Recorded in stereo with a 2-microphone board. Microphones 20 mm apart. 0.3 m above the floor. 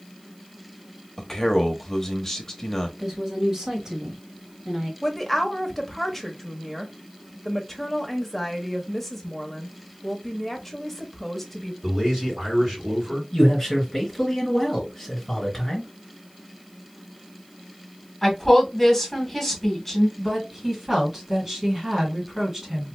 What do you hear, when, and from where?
1.2 s a man speaking: 30° left (ahead or behind), 0.9 m
3.0 s a woman speaking: 25° right (ahead or behind), 1.7 m
5.0 s a woman speaking: 15° left (ahead or behind), 0.9 m
11.8 s a man speaking: 25° right (ahead or behind), 2.5 m
13.3 s a man speaking: 20° left (ahead or behind), 2.5 m
18.2 s a woman speaking: 15° left (ahead or behind), 2.0 m
20.2 s a woman speaking: 5° right (ahead or behind), 2.5 m